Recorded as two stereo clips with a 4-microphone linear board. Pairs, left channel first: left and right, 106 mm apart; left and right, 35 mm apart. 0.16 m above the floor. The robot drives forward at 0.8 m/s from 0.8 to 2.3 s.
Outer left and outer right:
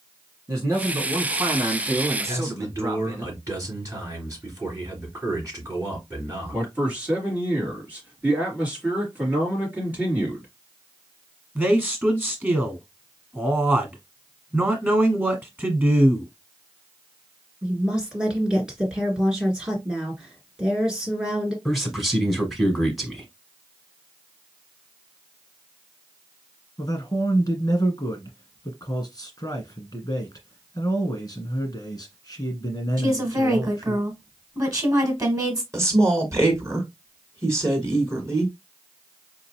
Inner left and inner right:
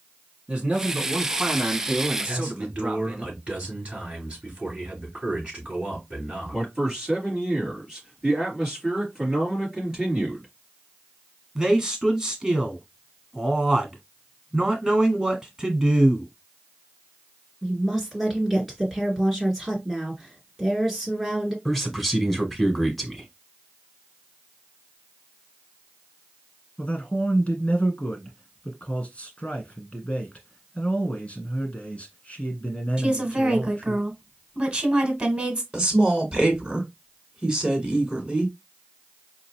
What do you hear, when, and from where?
0.5 s a man speaking: 30° right (ahead or behind), 1.5 m
2.3 s a man speaking: 30° right (ahead or behind), 3.5 m
6.5 s a man speaking: 15° right (ahead or behind), 3 m
11.6 s a man speaking: 15° right (ahead or behind), 1.3 m
17.6 s a woman speaking: 5° right (ahead or behind), 1.9 m
21.6 s a man speaking: centre (ahead or behind), 1.0 m
26.8 s a man speaking: 35° left (ahead or behind), 1.3 m
33.0 s a woman speaking: 30° right (ahead or behind), 1.5 m
35.7 s a woman speaking: 30° right (ahead or behind), 1.9 m